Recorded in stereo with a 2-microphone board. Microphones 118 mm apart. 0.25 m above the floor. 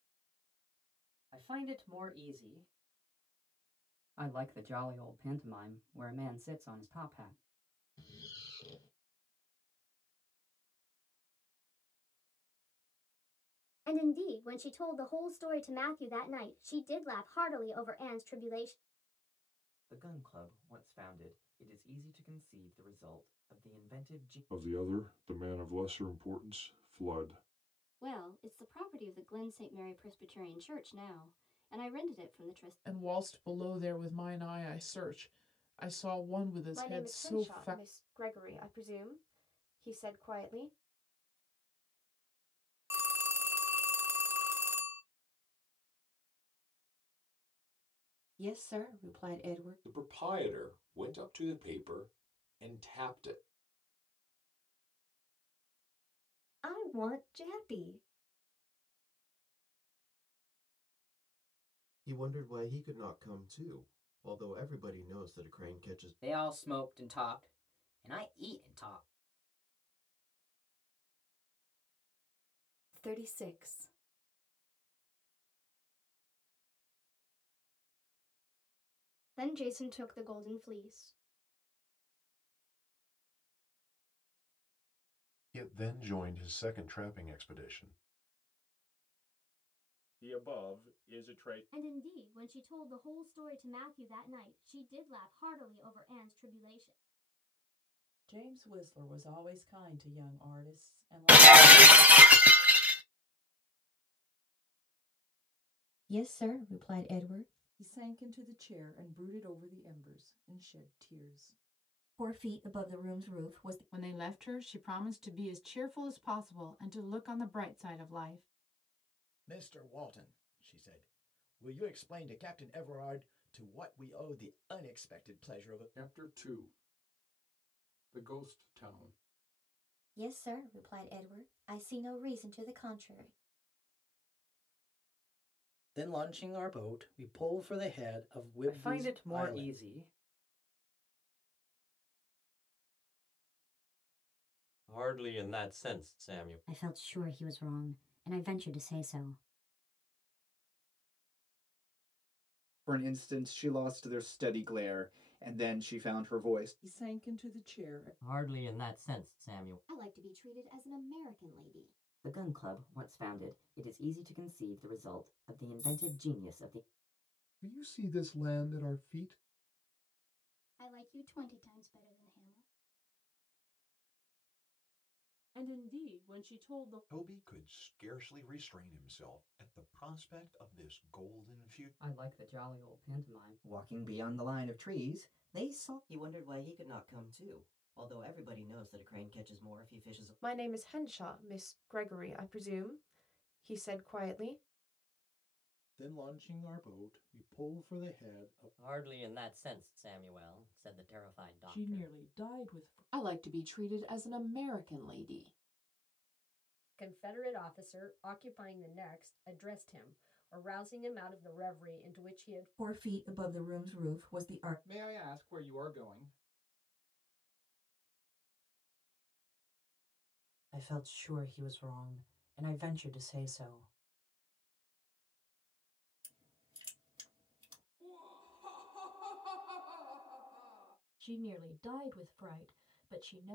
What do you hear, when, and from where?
1.3 s a man speaking: 45° right (ahead or behind), 1.9 m
4.2 s a man speaking: 20° right (ahead or behind), 1.4 m
8.0 s a squeak: 30° left (ahead or behind), 1.0 m
13.9 s a woman speaking: 25° left (ahead or behind), 0.9 m
19.9 s a man speaking: 15° right (ahead or behind), 1.6 m
24.5 s a man speaking: 55° right (ahead or behind), 1.7 m
28.0 s a woman speaking: centre (ahead or behind), 1.1 m
32.9 s a woman speaking: 5° left (ahead or behind), 1.3 m
36.8 s a woman speaking: 40° right (ahead or behind), 1.9 m
42.9 s a phone ringing: 20° right (ahead or behind), 0.5 m
48.4 s a woman speaking: 20° right (ahead or behind), 1.3 m
49.9 s a man speaking: 50° right (ahead or behind), 1.5 m
56.6 s a woman speaking: 5° left (ahead or behind), 1.0 m
62.1 s a man speaking: 35° right (ahead or behind), 2 m
66.2 s a man speaking: 5° right (ahead or behind), 1.1 m
72.9 s a woman speaking: 15° right (ahead or behind), 1.1 m
79.4 s a woman speaking: 5° right (ahead or behind), 0.9 m
85.5 s a man speaking: 15° left (ahead or behind), 1.4 m
90.2 s a man speaking: 20° left (ahead or behind), 1.2 m
91.7 s a woman speaking: 45° right (ahead or behind), 2 m
98.3 s a woman speaking: 40° right (ahead or behind), 2 m
101.3 s breaking glass: 10° right (ahead or behind), 0.7 m
106.1 s a woman speaking: 5° left (ahead or behind), 1.5 m
107.8 s a woman speaking: 30° right (ahead or behind), 1.4 m
112.2 s a woman speaking: 40° right (ahead or behind), 2 m
113.9 s a woman speaking: centre (ahead or behind), 1.5 m
119.5 s a man speaking: 10° left (ahead or behind), 1.3 m
126.0 s a man speaking: 30° right (ahead or behind), 1.4 m
130.2 s a woman speaking: 20° right (ahead or behind), 1.6 m
136.0 s a man speaking: 5° right (ahead or behind), 1.0 m
138.7 s a man speaking: 15° right (ahead or behind), 1.1 m
144.9 s a man speaking: 5° left (ahead or behind), 0.9 m
146.7 s a woman speaking: 5° right (ahead or behind), 1.4 m
152.9 s a man speaking: 40° right (ahead or behind), 1.2 m
156.8 s a woman speaking: centre (ahead or behind), 1.0 m
158.2 s a man speaking: 20° left (ahead or behind), 1.4 m
159.9 s a woman speaking: 45° right (ahead or behind), 2 m
162.2 s a man speaking: 35° right (ahead or behind), 1.9 m
165.8 s keys jangling: 30° right (ahead or behind), 1.5 m
167.6 s a man speaking: 20° left (ahead or behind), 1.6 m
170.8 s a woman speaking: 20° left (ahead or behind), 1.5 m
175.6 s a woman speaking: 45° right (ahead or behind), 1.4 m
177.1 s a man speaking: 10° left (ahead or behind), 1.3 m
182.0 s a man speaking: 40° right (ahead or behind), 2 m
183.6 s a man speaking: 35° right (ahead or behind), 2 m
186.1 s a man speaking: 45° right (ahead or behind), 2 m
190.4 s a woman speaking: centre (ahead or behind), 0.9 m
196.0 s a man speaking: 30° left (ahead or behind), 1.0 m
198.8 s a man speaking: 15° right (ahead or behind), 1.1 m
201.7 s a woman speaking: 30° left (ahead or behind), 1.1 m
203.1 s a woman speaking: 45° right (ahead or behind), 1.9 m
207.0 s a woman speaking: 10° left (ahead or behind), 1.5 m
212.8 s a woman speaking: 40° right (ahead or behind), 2 m
214.8 s a man speaking: 40° right (ahead or behind), 1.7 m
220.7 s a woman speaking: 30° right (ahead or behind), 2 m
226.2 s crushing: 40° right (ahead or behind), 1.4 m
228.0 s laughter: 45° right (ahead or behind), 2 m
231.2 s a woman speaking: 35° right (ahead or behind), 2 m